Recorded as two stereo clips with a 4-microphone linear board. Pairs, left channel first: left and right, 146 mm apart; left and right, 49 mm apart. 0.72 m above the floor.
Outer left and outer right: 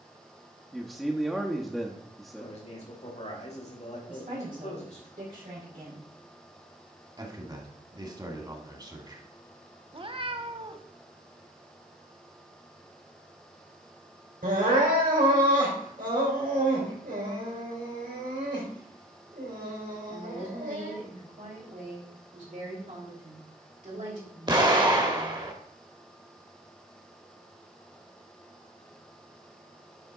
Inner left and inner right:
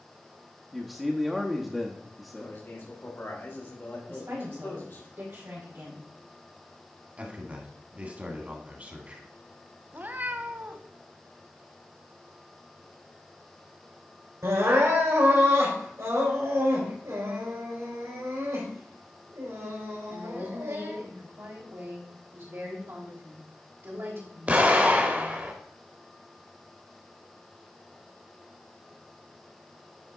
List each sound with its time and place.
0.7 s a man speaking: centre (ahead or behind), 0.8 m
2.4 s a man speaking: 50° left (ahead or behind), 2.5 m
4.1 s a woman speaking: 65° right (ahead or behind), 2.5 m
7.2 s a man speaking: 25° right (ahead or behind), 1.6 m
9.9 s a cat meowing: 35° right (ahead or behind), 0.7 m
14.4 s crying: 75° right (ahead or behind), 3.5 m
20.1 s a woman speaking: 60° right (ahead or behind), 2.5 m
24.5 s an explosion: 30° right (ahead or behind), 1.4 m